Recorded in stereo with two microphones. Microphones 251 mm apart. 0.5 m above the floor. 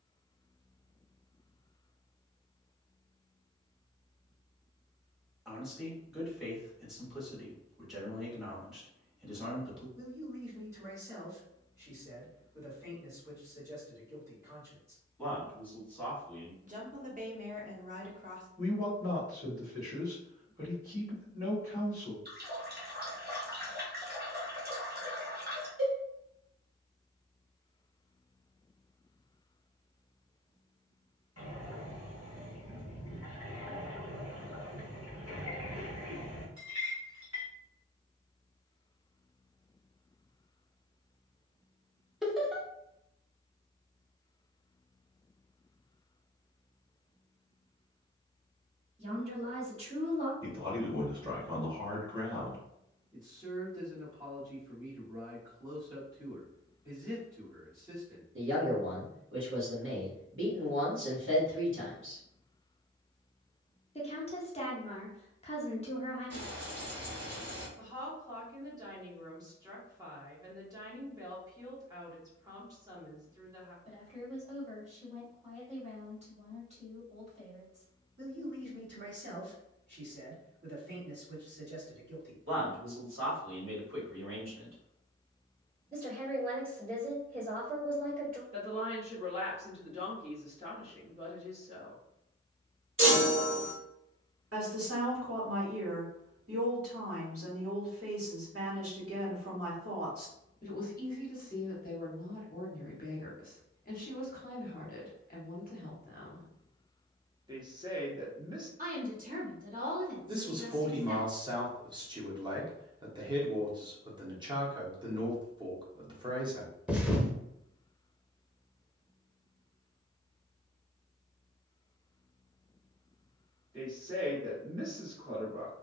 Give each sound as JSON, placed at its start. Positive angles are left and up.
{"t": 5.5, "sound": "a man speaking", "side_deg": 0, "distance_m": 1.2}
{"t": 10.0, "sound": "a man speaking", "side_deg": -10, "distance_m": 1.5}
{"t": 15.2, "sound": "a man speaking", "side_deg": 5, "distance_m": 1.3}
{"t": 16.6, "sound": "a woman speaking", "side_deg": -30, "distance_m": 0.8}
{"t": 18.6, "sound": "a man speaking", "side_deg": -20, "distance_m": 1.5}
{"t": 22.2, "sound": "a running tap", "side_deg": -40, "distance_m": 1.0}
{"t": 25.8, "sound": "a cowbell", "side_deg": -65, "distance_m": 1.2}
{"t": 31.4, "sound": "breathing", "side_deg": -70, "distance_m": 1.2}
{"t": 36.6, "sound": "a clink", "side_deg": -60, "distance_m": 1.3}
{"t": 42.2, "sound": "laughter", "side_deg": 0, "distance_m": 0.8}
{"t": 49.0, "sound": "a woman speaking", "side_deg": -25, "distance_m": 1.1}
{"t": 50.4, "sound": "a man speaking", "side_deg": -20, "distance_m": 1.3}
{"t": 53.1, "sound": "a man speaking", "side_deg": -15, "distance_m": 1.2}
{"t": 58.4, "sound": "a man speaking", "side_deg": -55, "distance_m": 1.2}
{"t": 64.0, "sound": "a woman speaking", "side_deg": 25, "distance_m": 0.8}
{"t": 66.3, "sound": "frying", "side_deg": -75, "distance_m": 1.2}
{"t": 67.8, "sound": "a woman speaking", "side_deg": -15, "distance_m": 0.9}
{"t": 73.8, "sound": "a woman speaking", "side_deg": -30, "distance_m": 1.7}
{"t": 78.2, "sound": "a man speaking", "side_deg": -45, "distance_m": 1.8}
{"t": 82.5, "sound": "a man speaking", "side_deg": -55, "distance_m": 1.6}
{"t": 85.9, "sound": "a woman speaking", "side_deg": -35, "distance_m": 1.6}
{"t": 88.5, "sound": "a woman speaking", "side_deg": -25, "distance_m": 1.0}
{"t": 93.0, "sound": "a chime", "side_deg": -50, "distance_m": 1.7}
{"t": 94.5, "sound": "a woman speaking", "side_deg": -65, "distance_m": 1.5}
{"t": 100.6, "sound": "a woman speaking", "side_deg": 35, "distance_m": 0.9}
{"t": 107.5, "sound": "a woman speaking", "side_deg": -15, "distance_m": 0.7}
{"t": 108.8, "sound": "a woman speaking", "side_deg": -35, "distance_m": 1.0}
{"t": 110.3, "sound": "a man speaking", "side_deg": -20, "distance_m": 0.7}
{"t": 116.9, "sound": "a thud", "side_deg": -5, "distance_m": 0.5}
{"t": 123.7, "sound": "a woman speaking", "side_deg": -15, "distance_m": 1.3}